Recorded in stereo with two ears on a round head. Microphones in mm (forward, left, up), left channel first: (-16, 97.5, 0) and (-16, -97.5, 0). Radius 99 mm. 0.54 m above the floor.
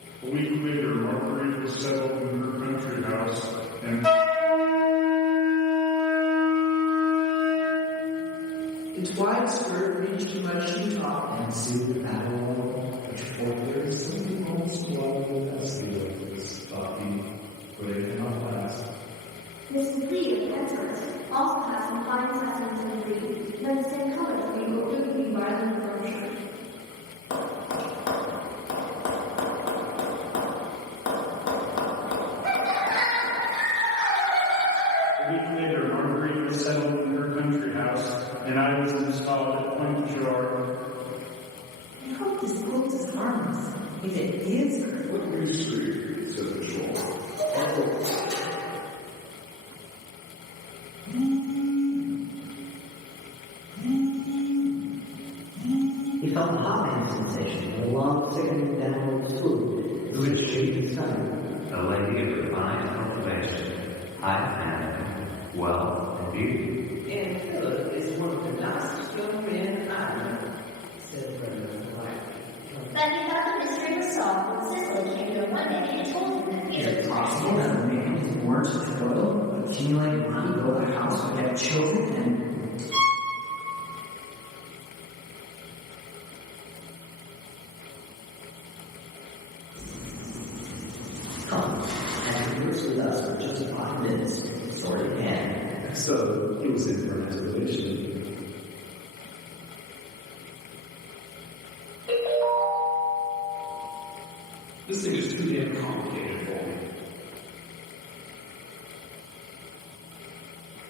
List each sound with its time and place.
0.2 s a man speaking: 5° left (ahead or behind), 0.7 m
4.0 s a flute: centre (ahead or behind), 0.6 m
8.9 s a woman speaking: 5° right (ahead or behind), 1.8 m
11.3 s a man speaking: 10° right (ahead or behind), 1.3 m
13.6 s a man speaking: 35° right (ahead or behind), 1.6 m
19.7 s a woman speaking: 55° left (ahead or behind), 1.1 m
24.5 s a woman speaking: 30° right (ahead or behind), 1.2 m
27.3 s tapping: 60° left (ahead or behind), 0.5 m
32.4 s laughter: 45° right (ahead or behind), 1.0 m
35.2 s a man speaking: 30° left (ahead or behind), 0.9 m
42.0 s a woman speaking: 15° right (ahead or behind), 0.7 m
45.1 s a man speaking: 35° right (ahead or behind), 1.5 m
46.9 s a chime: 45° right (ahead or behind), 1.3 m
51.0 s a phone buzzing: 35° left (ahead or behind), 0.9 m
56.2 s a man speaking: 10° left (ahead or behind), 0.7 m
60.1 s a man speaking: 10° left (ahead or behind), 0.6 m
67.1 s a woman speaking: 50° left (ahead or behind), 1.0 m
72.9 s a woman speaking: 15° left (ahead or behind), 1.2 m
76.8 s a man speaking: 15° left (ahead or behind), 1.1 m
82.9 s a violin: 45° right (ahead or behind), 1.8 m
89.8 s crumpling: 25° right (ahead or behind), 0.6 m
91.5 s a man speaking: 35° right (ahead or behind), 0.8 m
95.8 s a man speaking: 40° left (ahead or behind), 0.8 m
102.1 s a ringtone: 10° right (ahead or behind), 1.5 m
104.8 s a man speaking: 5° left (ahead or behind), 1.8 m